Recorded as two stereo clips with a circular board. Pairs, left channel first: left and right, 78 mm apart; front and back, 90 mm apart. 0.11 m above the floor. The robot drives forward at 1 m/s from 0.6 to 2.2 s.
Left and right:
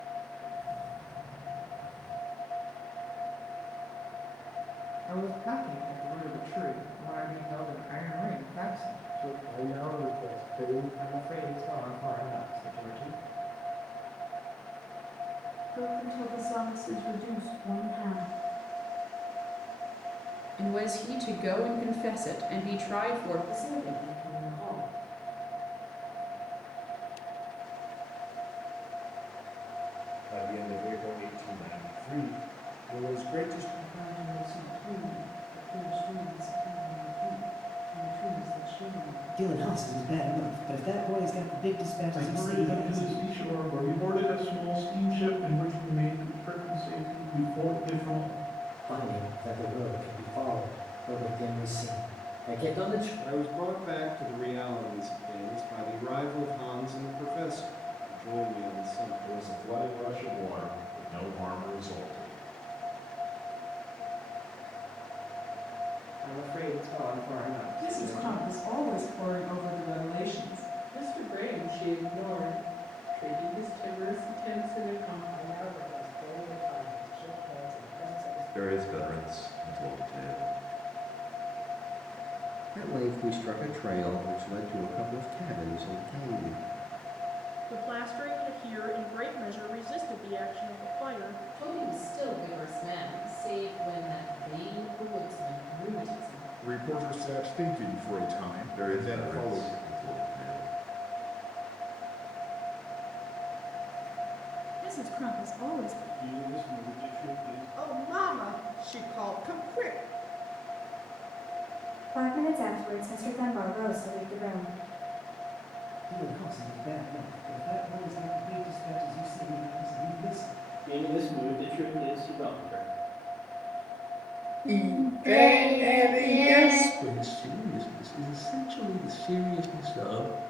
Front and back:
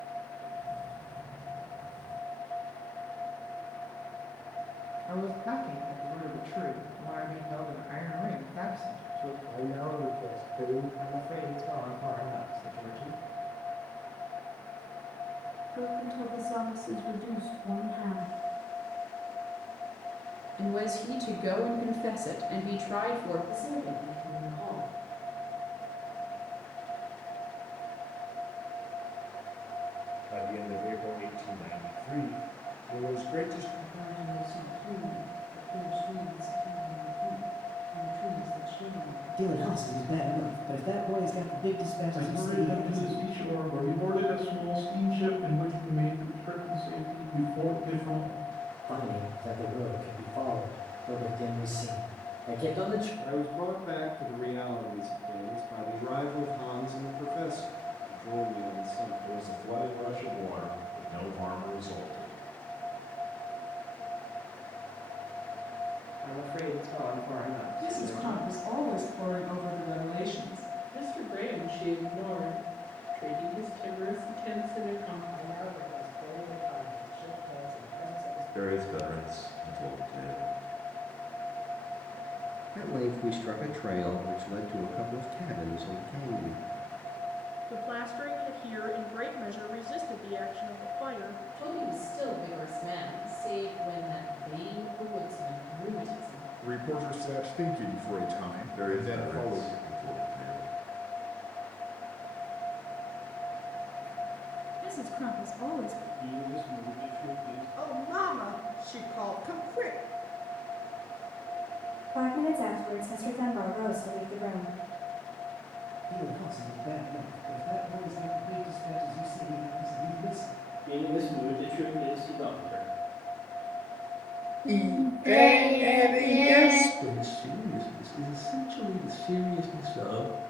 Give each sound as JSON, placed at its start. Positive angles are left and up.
{"t": 5.0, "sound": "a man speaking", "azimuth_deg": 110, "distance_m": 1.5}
{"t": 9.5, "sound": "a man speaking", "azimuth_deg": -140, "distance_m": 4.0}
{"t": 11.0, "sound": "a woman speaking", "azimuth_deg": 140, "distance_m": 2.5}
{"t": 15.7, "sound": "a woman speaking", "azimuth_deg": 140, "distance_m": 2.5}
{"t": 20.6, "sound": "a woman speaking", "azimuth_deg": 180, "distance_m": 1.7}
{"t": 23.5, "sound": "a woman speaking", "azimuth_deg": 175, "distance_m": 4.0}
{"t": 30.3, "sound": "a man speaking", "azimuth_deg": 60, "distance_m": 2.0}
{"t": 33.8, "sound": "a woman speaking", "azimuth_deg": -165, "distance_m": 3.5}
{"t": 39.4, "sound": "a man speaking", "azimuth_deg": 180, "distance_m": 2.0}
{"t": 42.1, "sound": "a man speaking", "azimuth_deg": 165, "distance_m": 4.0}
{"t": 48.9, "sound": "a man speaking", "azimuth_deg": -135, "distance_m": 3.5}
{"t": 53.2, "sound": "a man speaking", "azimuth_deg": 0, "distance_m": 1.3}
{"t": 59.2, "sound": "a man speaking", "azimuth_deg": -165, "distance_m": 4.5}
{"t": 66.2, "sound": "a woman speaking", "azimuth_deg": -125, "distance_m": 2.0}
{"t": 67.8, "sound": "a woman speaking", "azimuth_deg": 150, "distance_m": 3.0}
{"t": 70.9, "sound": "a woman speaking", "azimuth_deg": 60, "distance_m": 2.0}
{"t": 75.3, "sound": "a man speaking", "azimuth_deg": -165, "distance_m": 3.0}
{"t": 78.5, "sound": "a man speaking", "azimuth_deg": -165, "distance_m": 2.0}
{"t": 82.8, "sound": "a man speaking", "azimuth_deg": -125, "distance_m": 1.2}
{"t": 87.7, "sound": "a woman speaking", "azimuth_deg": -135, "distance_m": 1.2}
{"t": 91.5, "sound": "a woman speaking", "azimuth_deg": -130, "distance_m": 3.5}
{"t": 96.6, "sound": "a man speaking", "azimuth_deg": -145, "distance_m": 1.2}
{"t": 98.8, "sound": "a man speaking", "azimuth_deg": -175, "distance_m": 1.2}
{"t": 104.8, "sound": "a woman speaking", "azimuth_deg": -25, "distance_m": 1.1}
{"t": 106.2, "sound": "a man speaking", "azimuth_deg": 160, "distance_m": 3.5}
{"t": 107.8, "sound": "a woman speaking", "azimuth_deg": -150, "distance_m": 1.3}
{"t": 112.2, "sound": "a woman speaking", "azimuth_deg": -165, "distance_m": 3.5}
{"t": 116.1, "sound": "a man speaking", "azimuth_deg": 165, "distance_m": 2.0}
{"t": 120.9, "sound": "a man speaking", "azimuth_deg": -140, "distance_m": 3.5}
{"t": 124.7, "sound": "singing", "azimuth_deg": -130, "distance_m": 0.5}
{"t": 127.0, "sound": "a man speaking", "azimuth_deg": 175, "distance_m": 1.2}